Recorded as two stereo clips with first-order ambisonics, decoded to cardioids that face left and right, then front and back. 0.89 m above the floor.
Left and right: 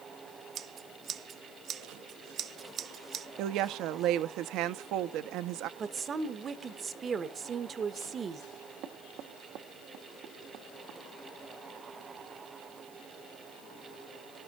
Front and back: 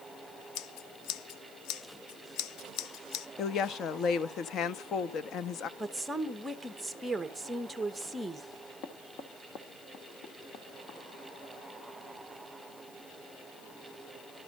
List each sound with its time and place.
0.6 s scissors: 35° right, 0.7 m
3.4 s a woman speaking: 55° right, 0.8 m
5.8 s a woman speaking: 105° right, 0.9 m
8.5 s knocking: 45° right, 1.8 m